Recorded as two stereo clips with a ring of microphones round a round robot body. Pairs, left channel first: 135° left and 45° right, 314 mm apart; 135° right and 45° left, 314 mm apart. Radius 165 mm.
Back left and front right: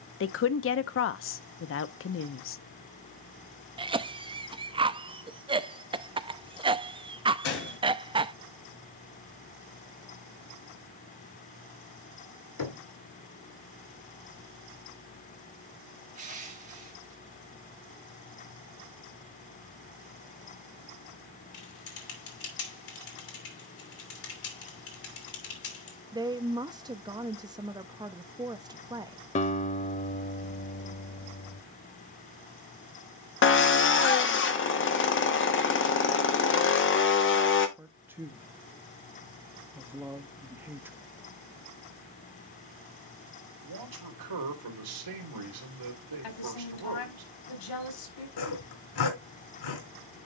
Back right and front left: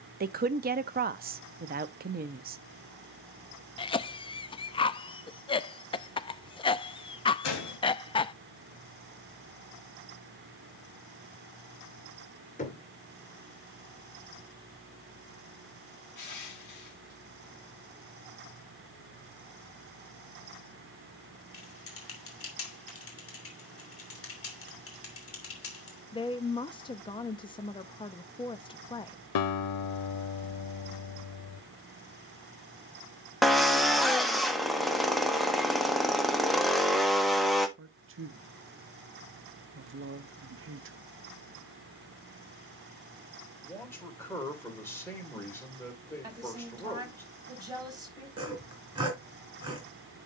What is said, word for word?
They couldn't get across without canoes. They must have gone into some other part of the forest to play. Part two of Love and Hatred. Wants recur for the same reason that they At first the same time, the jealous spirit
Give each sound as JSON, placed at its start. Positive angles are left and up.
{"t": 0.2, "sound": "a woman speaking", "azimuth_deg": 100, "distance_m": 0.7}
{"t": 3.8, "sound": "a cough", "azimuth_deg": -90, "distance_m": 0.6}
{"t": 7.4, "sound": "a gunshot", "azimuth_deg": 180, "distance_m": 2.0}
{"t": 12.6, "sound": "knocking", "azimuth_deg": 160, "distance_m": 1.6}
{"t": 16.1, "sound": "crushing", "azimuth_deg": -110, "distance_m": 2.5}
{"t": 21.5, "sound": "typing on a keyboard", "azimuth_deg": 180, "distance_m": 2.5}
{"t": 26.1, "sound": "a woman speaking", "azimuth_deg": -95, "distance_m": 0.6}
{"t": 29.4, "sound": "a guitar", "azimuth_deg": -155, "distance_m": 0.7}
{"t": 33.4, "sound": "a drill", "azimuth_deg": 135, "distance_m": 1.3}
{"t": 37.8, "sound": "a man speaking", "azimuth_deg": 35, "distance_m": 0.9}
{"t": 43.6, "sound": "a man speaking", "azimuth_deg": -50, "distance_m": 3.0}
{"t": 46.2, "sound": "a woman speaking", "azimuth_deg": 125, "distance_m": 4.5}
{"t": 48.4, "sound": "sawing", "azimuth_deg": 120, "distance_m": 4.0}